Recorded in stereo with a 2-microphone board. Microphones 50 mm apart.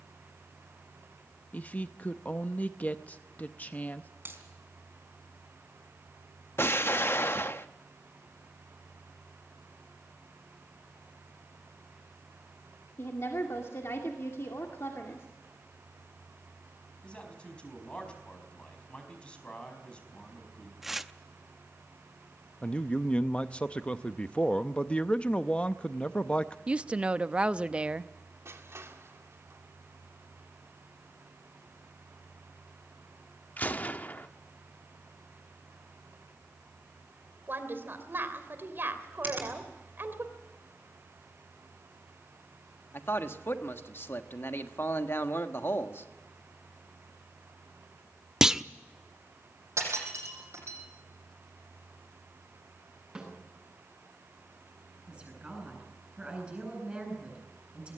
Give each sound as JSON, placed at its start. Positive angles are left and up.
{"t": 1.5, "sound": "a woman speaking", "side_deg": 30, "distance_m": 0.6}
{"t": 4.2, "sound": "a dropped coin", "side_deg": -50, "distance_m": 4.0}
{"t": 6.6, "sound": "an explosion", "side_deg": 50, "distance_m": 0.7}
{"t": 13.0, "sound": "a woman speaking", "side_deg": 65, "distance_m": 2.0}
{"t": 17.0, "sound": "a man speaking", "side_deg": 20, "distance_m": 4.5}
{"t": 20.8, "sound": "tearing paper", "side_deg": -5, "distance_m": 0.6}
{"t": 22.6, "sound": "a man speaking", "side_deg": 25, "distance_m": 0.5}
{"t": 26.7, "sound": "a woman speaking", "side_deg": -25, "distance_m": 0.5}
{"t": 28.4, "sound": "crushing", "side_deg": -65, "distance_m": 2.5}
{"t": 33.6, "sound": "a gunshot", "side_deg": 35, "distance_m": 0.7}
{"t": 37.5, "sound": "a woman speaking", "side_deg": -50, "distance_m": 3.0}
{"t": 39.2, "sound": "a finger snap", "side_deg": -40, "distance_m": 7.0}
{"t": 42.9, "sound": "a man speaking", "side_deg": 50, "distance_m": 1.4}
{"t": 48.4, "sound": "a clunk", "side_deg": -10, "distance_m": 0.6}
{"t": 49.8, "sound": "breaking glass", "side_deg": -75, "distance_m": 6.5}
{"t": 53.1, "sound": "a snare drum", "side_deg": -15, "distance_m": 9.0}
{"t": 55.1, "sound": "a woman speaking", "side_deg": -25, "distance_m": 9.0}